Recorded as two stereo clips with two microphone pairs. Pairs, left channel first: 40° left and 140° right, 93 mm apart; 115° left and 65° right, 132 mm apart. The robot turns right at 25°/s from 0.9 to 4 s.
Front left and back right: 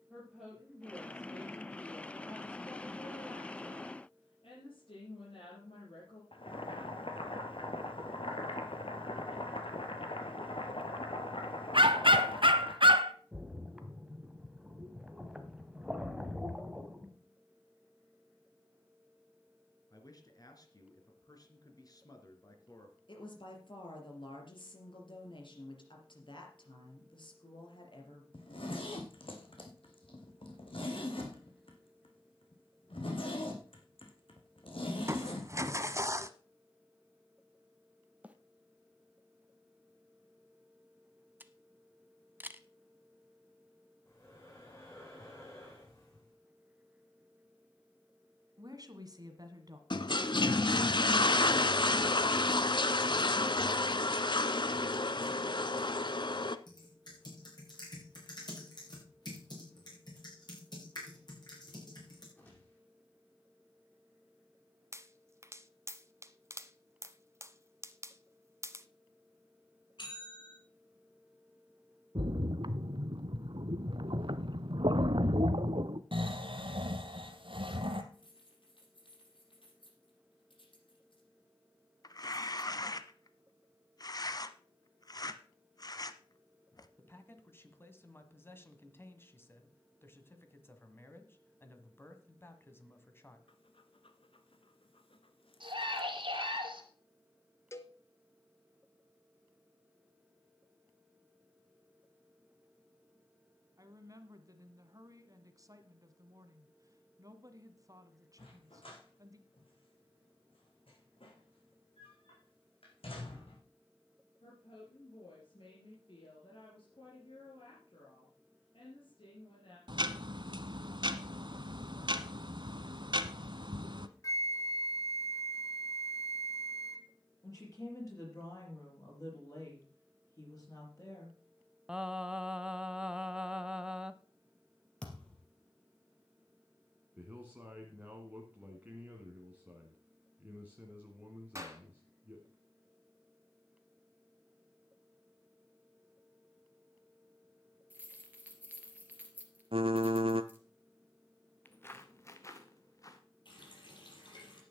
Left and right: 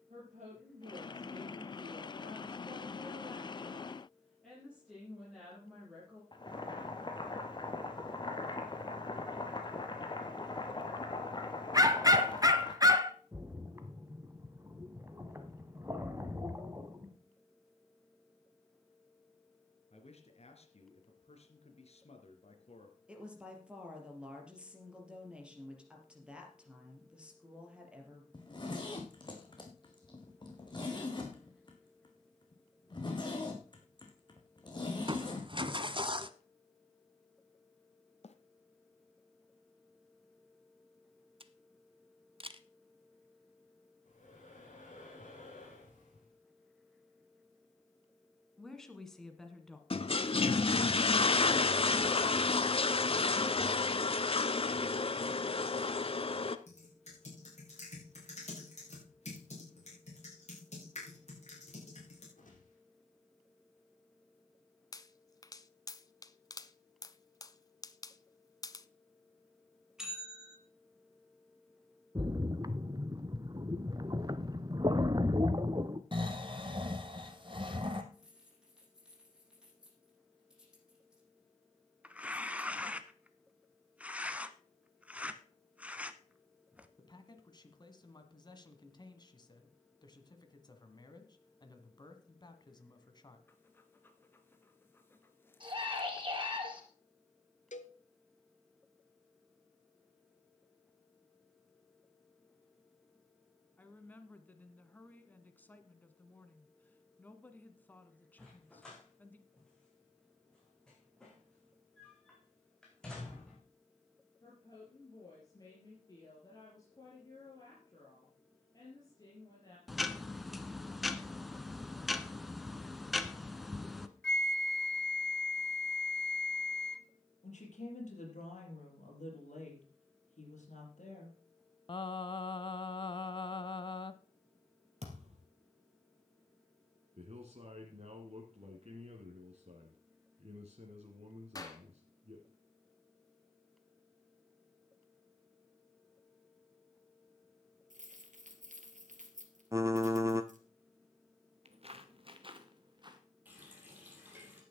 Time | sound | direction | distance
0.1 | a woman speaking | 50° right | 5.5 m
6.3 | boiling | 60° left | 1.5 m
11.7 | a dog barking | 125° right | 1.0 m
13.3 | a splash | 70° right | 1.5 m
19.9 | a man speaking | 85° left | 2.5 m
23.1 | a woman speaking | 15° left | 3.5 m
28.3 | a zipper | 60° left | 2.5 m
35.0 | crushing | 95° right | 0.7 m
38.2 | a bird | 145° left | 0.9 m
41.4 | a camera shutter | 80° right | 0.7 m
44.0 | breathing | 100° left | 6 m
48.6 | a woman speaking | 160° right | 1.9 m
49.9 | a toilet flushing | 70° left | 0.7 m
56.7 | typing on a keyboard | 80° left | 5.5 m
62.4 | a whoosh | 110° left | 4 m
64.9 | a pop | 170° left | 0.6 m
70.0 | a bell | 15° left | 3 m
72.2 | a splash | 120° right | 0.6 m
76.1 | snoring | 115° right | 1.5 m
78.1 | keys jangling | 20° left | 6 m
82.0 | tearing paper | 10° left | 0.8 m
87.0 | a man speaking | 85° left | 1.8 m
93.5 | breathing | 40° left | 1.1 m
95.6 | a scream | 120° right | 3.5 m
97.7 | a cowbell | 100° left | 0.8 m
103.8 | a woman speaking | 175° right | 1.4 m
108.4 | a dog barking | 30° left | 4 m
114.4 | a woman speaking | 55° left | 3.5 m
119.9 | ticking | 155° right | 1.0 m
124.2 | a flute | 30° left | 1.0 m
127.4 | a woman speaking | 90° left | 5.5 m
131.9 | singing | 145° left | 0.6 m
135.0 | a thud | 40° right | 3 m
137.2 | a man speaking | 75° right | 1.7 m
141.6 | a clap | 170° left | 2 m
147.9 | keys jangling | 70° right | 2.5 m
149.7 | typing on a keyboard | 130° right | 0.7 m
151.7 | footsteps | 30° right | 1.1 m
153.4 | a running tap | 10° left | 4.5 m